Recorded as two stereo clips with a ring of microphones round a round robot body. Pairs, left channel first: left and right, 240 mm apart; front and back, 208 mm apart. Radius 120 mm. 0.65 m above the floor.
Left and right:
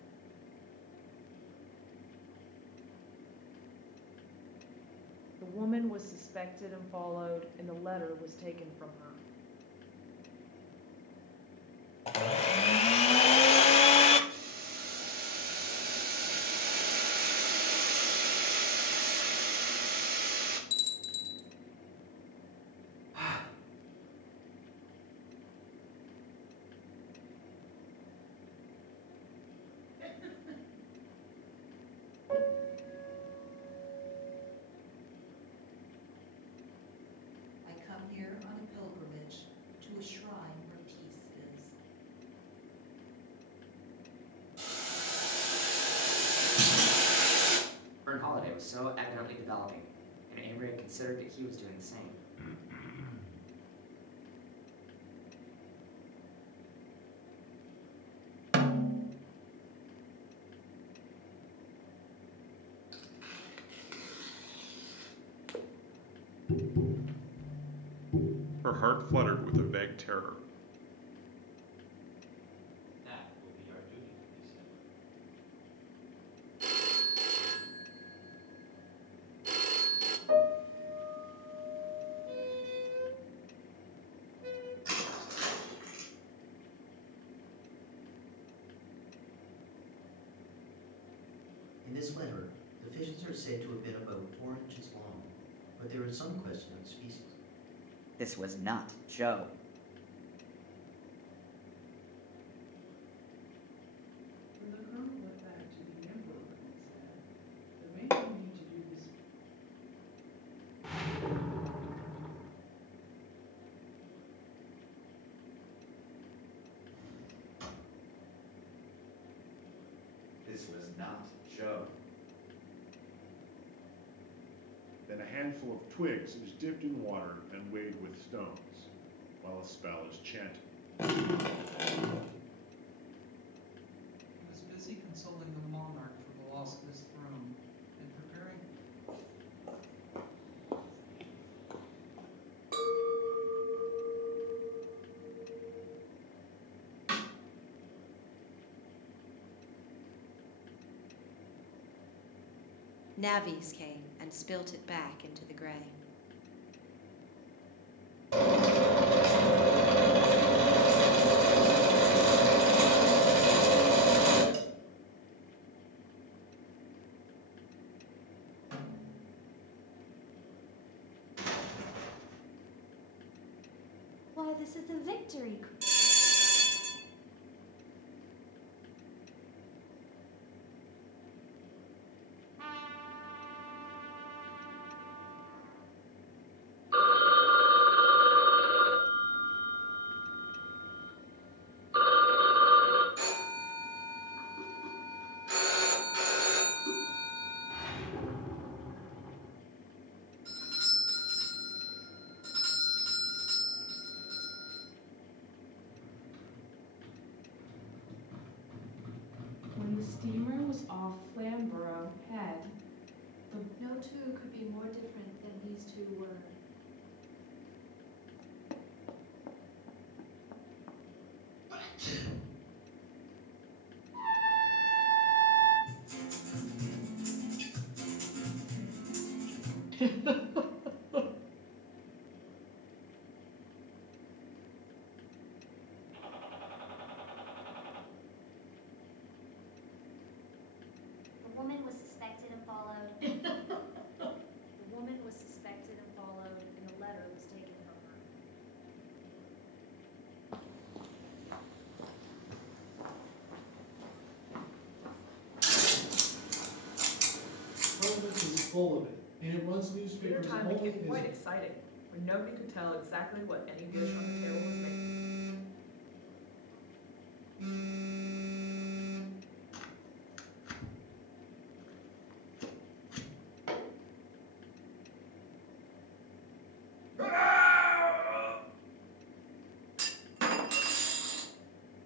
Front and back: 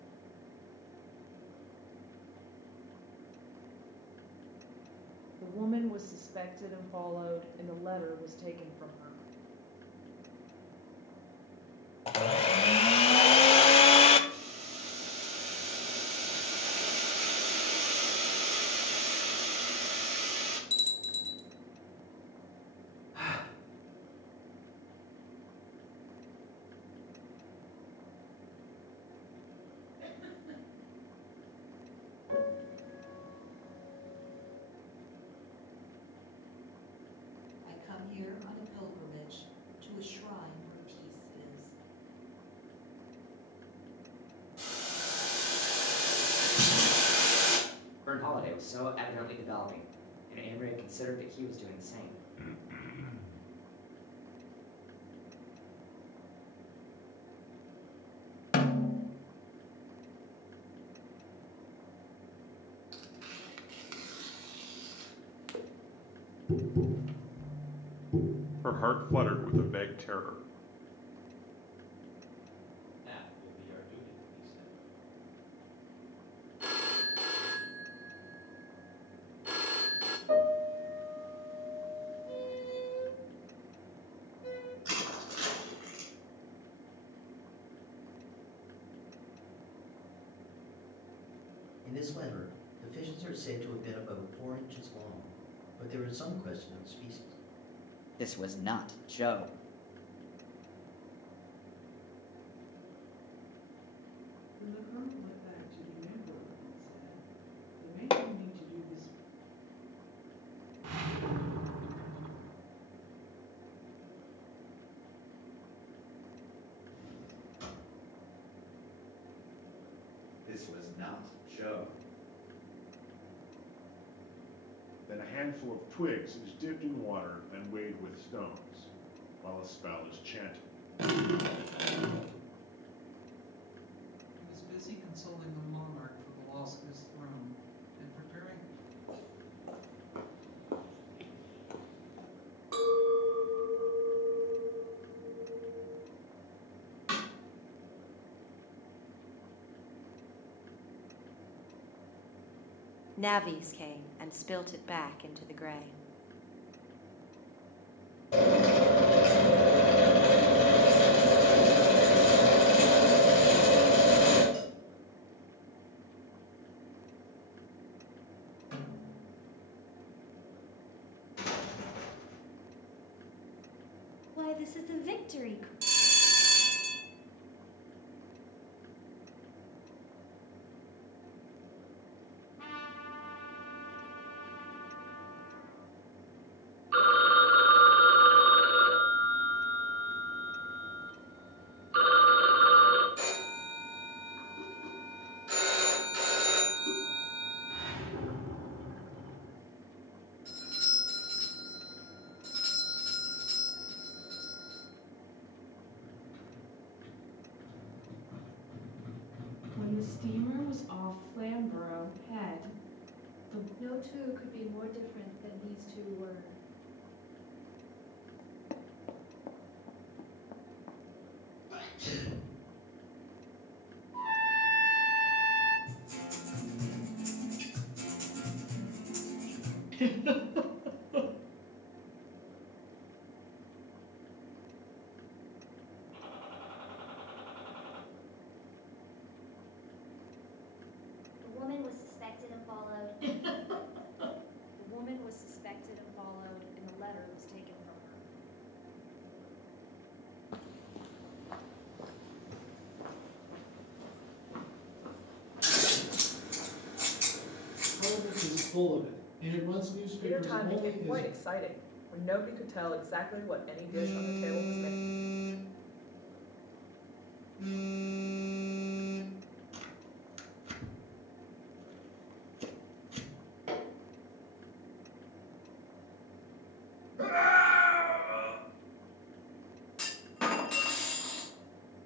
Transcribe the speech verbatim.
The woman was suspected and followed, and the letter was taken from her. I come here on a pilgrimage to a shrine where peace is. Fern Holiday was so evidently developing, and Andrea considered that he was doing the same. Her heart fluttered with a vague terror. That will be our duty, he said. In this letter, the fishes are said to have been about four inches long, but there is some question of the species. This was not Joe. When the colonel went back to the emperor and said, "The man you need to do this..." This was not Joe. Then a handful of twigs is dipped in water and weighed with stones, while a spell is chanted. He was busy consoling the monarch for the loss of his throne and preparing... Navvies came and spilt it back into the grey. Why, this is a victory! When the steamer was off Flamborough Head, the... No two could be more different than these two were. The woman was suspected and followed. The woman was suspected and followed, and the letter was taken from her. Parliament is full of it, and it runs newspapers Dinner time only became quite as... exciting, when nobody could tell exactly what any dish on the table was making.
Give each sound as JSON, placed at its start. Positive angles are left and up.
{"t": 5.4, "sound": "a woman speaking", "azimuth_deg": -170, "distance_m": 0.6}
{"t": 12.1, "sound": "a blender", "azimuth_deg": 40, "distance_m": 0.5}
{"t": 14.3, "sound": "boiling", "azimuth_deg": -130, "distance_m": 0.9}
{"t": 20.7, "sound": "a bell", "azimuth_deg": 55, "distance_m": 2.0}
{"t": 23.1, "sound": "a gasp", "azimuth_deg": -85, "distance_m": 3.0}
{"t": 30.0, "sound": "a giggle", "azimuth_deg": -145, "distance_m": 2.5}
{"t": 32.3, "sound": "a piano", "azimuth_deg": -160, "distance_m": 3.0}
{"t": 37.6, "sound": "a woman speaking", "azimuth_deg": -145, "distance_m": 4.5}
{"t": 44.6, "sound": "boiling", "azimuth_deg": -115, "distance_m": 4.0}
{"t": 46.6, "sound": "a clunk", "azimuth_deg": -105, "distance_m": 1.8}
{"t": 48.1, "sound": "a man speaking", "azimuth_deg": -60, "distance_m": 1.9}
{"t": 52.4, "sound": "throat clearing", "azimuth_deg": 45, "distance_m": 0.8}
{"t": 58.5, "sound": "a snare drum", "azimuth_deg": -50, "distance_m": 0.7}
{"t": 62.9, "sound": "tearing paper", "azimuth_deg": -175, "distance_m": 1.0}
{"t": 66.5, "sound": "tapping", "azimuth_deg": 105, "distance_m": 1.0}
{"t": 68.6, "sound": "a man speaking", "azimuth_deg": -80, "distance_m": 0.6}
{"t": 73.0, "sound": "a man speaking", "azimuth_deg": -115, "distance_m": 3.5}
{"t": 76.6, "sound": "a phone ringing", "azimuth_deg": -100, "distance_m": 0.5}
{"t": 80.3, "sound": "a piano", "azimuth_deg": -130, "distance_m": 4.0}
{"t": 82.3, "sound": "a squeak", "azimuth_deg": -65, "distance_m": 0.8}
{"t": 84.8, "sound": "crushing", "azimuth_deg": -145, "distance_m": 4.0}
{"t": 91.8, "sound": "a man speaking", "azimuth_deg": -95, "distance_m": 3.5}
{"t": 98.2, "sound": "a man speaking", "azimuth_deg": -25, "distance_m": 0.5}
{"t": 104.6, "sound": "a woman speaking", "azimuth_deg": -140, "distance_m": 4.5}
{"t": 108.1, "sound": "hammering", "azimuth_deg": 25, "distance_m": 0.7}
{"t": 110.8, "sound": "a whoosh", "azimuth_deg": 180, "distance_m": 0.8}
{"t": 116.9, "sound": "a drawer", "azimuth_deg": -130, "distance_m": 3.5}
{"t": 120.5, "sound": "a man speaking", "azimuth_deg": -130, "distance_m": 2.5}
{"t": 125.1, "sound": "a man speaking", "azimuth_deg": -60, "distance_m": 0.7}
{"t": 131.0, "sound": "dripping", "azimuth_deg": 170, "distance_m": 1.2}
{"t": 134.4, "sound": "a woman speaking", "azimuth_deg": -135, "distance_m": 5.0}
{"t": 138.7, "sound": "footsteps", "azimuth_deg": -155, "distance_m": 3.0}
{"t": 142.7, "sound": "a clink", "azimuth_deg": -145, "distance_m": 1.0}
{"t": 147.1, "sound": "a snare drum", "azimuth_deg": -140, "distance_m": 3.0}
{"t": 153.2, "sound": "a woman speaking", "azimuth_deg": 75, "distance_m": 0.7}
{"t": 158.3, "sound": "a drill", "azimuth_deg": -65, "distance_m": 2.0}
{"t": 164.5, "sound": "a cowbell", "azimuth_deg": -110, "distance_m": 0.9}
{"t": 168.7, "sound": "a snare drum", "azimuth_deg": -130, "distance_m": 4.0}
{"t": 171.4, "sound": "an explosion", "azimuth_deg": -50, "distance_m": 1.7}
{"t": 174.4, "sound": "a woman speaking", "azimuth_deg": 25, "distance_m": 1.1}
{"t": 175.8, "sound": "a bell", "azimuth_deg": -155, "distance_m": 1.9}
{"t": 182.6, "sound": "a trumpet", "azimuth_deg": -85, "distance_m": 2.5}
{"t": 186.9, "sound": "a phone ringing", "azimuth_deg": -165, "distance_m": 1.2}
{"t": 193.2, "sound": "a phone ringing", "azimuth_deg": -135, "distance_m": 4.0}
{"t": 197.7, "sound": "a whoosh", "azimuth_deg": 180, "distance_m": 1.6}
{"t": 200.4, "sound": "a doorbell", "azimuth_deg": -130, "distance_m": 5.0}
{"t": 205.9, "sound": "cutlery clinking", "azimuth_deg": -85, "distance_m": 2.5}
{"t": 209.8, "sound": "a woman speaking", "azimuth_deg": -140, "distance_m": 4.0}
{"t": 213.8, "sound": "a woman speaking", "azimuth_deg": -80, "distance_m": 3.0}
{"t": 218.4, "sound": "knocking", "azimuth_deg": 50, "distance_m": 0.7}
{"t": 221.7, "sound": "a sneeze", "azimuth_deg": -65, "distance_m": 2.5}
{"t": 224.1, "sound": "a trumpet", "azimuth_deg": -140, "distance_m": 3.0}
{"t": 225.9, "sound": "a guitar", "azimuth_deg": -130, "distance_m": 5.0}
{"t": 229.9, "sound": "a giggle", "azimuth_deg": -155, "distance_m": 0.9}
{"t": 236.1, "sound": "a gunshot", "azimuth_deg": -145, "distance_m": 2.5}
{"t": 241.4, "sound": "a woman speaking", "azimuth_deg": -100, "distance_m": 2.0}
{"t": 243.2, "sound": "a giggle", "azimuth_deg": -140, "distance_m": 2.0}
{"t": 244.8, "sound": "a woman speaking", "azimuth_deg": 45, "distance_m": 1.5}
{"t": 250.5, "sound": "footsteps", "azimuth_deg": -5, "distance_m": 0.9}
{"t": 255.6, "sound": "scissors", "azimuth_deg": -100, "distance_m": 1.4}
{"t": 258.0, "sound": "a man speaking", "azimuth_deg": -145, "distance_m": 4.0}
{"t": 260.2, "sound": "a woman speaking", "azimuth_deg": 75, "distance_m": 2.0}
{"t": 263.9, "sound": "a phone buzzing", "azimuth_deg": -100, "distance_m": 2.5}
{"t": 269.7, "sound": "tearing paper", "azimuth_deg": 120, "distance_m": 1.3}
{"t": 273.7, "sound": "hammering", "azimuth_deg": -115, "distance_m": 2.5}
{"t": 277.2, "sound": "a scream", "azimuth_deg": -130, "distance_m": 3.5}
{"t": 280.0, "sound": "a clunk", "azimuth_deg": -85, "distance_m": 1.0}